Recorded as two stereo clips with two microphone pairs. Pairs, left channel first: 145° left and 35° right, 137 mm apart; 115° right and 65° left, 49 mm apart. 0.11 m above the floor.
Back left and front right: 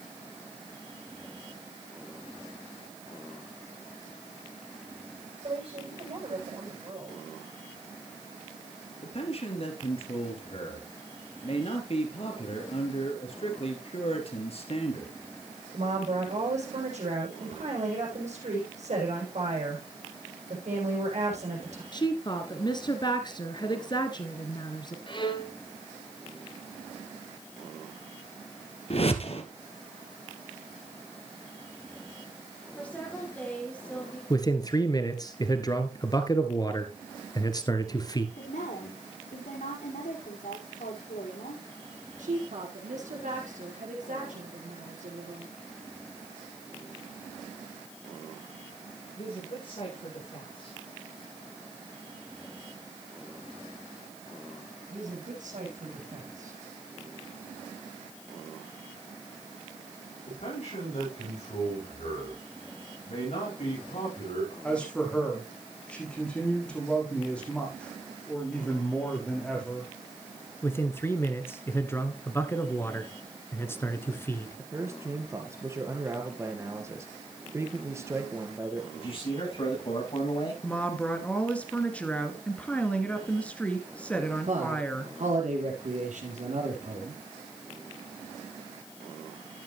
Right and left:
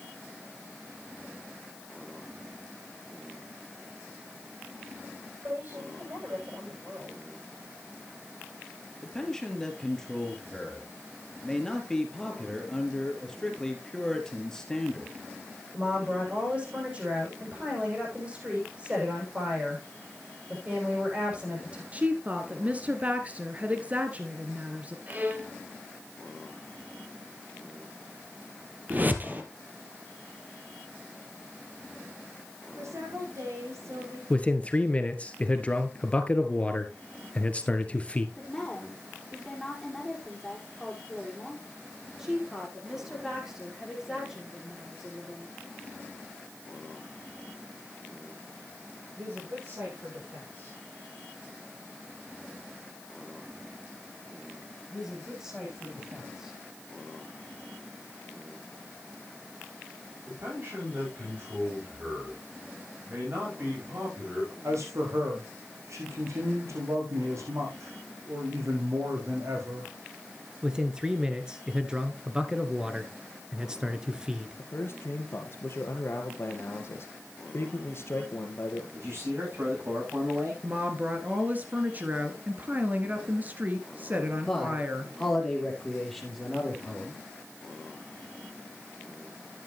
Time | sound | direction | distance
5.4 | a woman speaking | 15° left | 9 m
9.0 | a man speaking | 170° left | 2.5 m
15.7 | a woman speaking | 5° right | 6.5 m
21.9 | a woman speaking | 110° left | 1.3 m
25.1 | a violin | 105° left | 1.4 m
28.9 | a whoosh | 110° left | 1.7 m
32.8 | a woman speaking | 65° left | 5 m
34.3 | a man speaking | 170° right | 1.5 m
38.4 | a woman speaking | 160° left | 5.5 m
42.2 | a woman speaking | 20° right | 4.5 m
49.2 | a man speaking | 95° left | 8.5 m
54.9 | a man speaking | 20° right | 5.5 m
60.3 | a man speaking | 110° left | 9 m
64.6 | a man speaking | 60° left | 5 m
70.6 | a man speaking | 115° left | 1.1 m
74.6 | a man speaking | 100° right | 2.5 m
78.9 | a man speaking | 95° left | 9.5 m
80.6 | a woman speaking | 70° left | 1.8 m
84.5 | a man speaking | 35° right | 3.5 m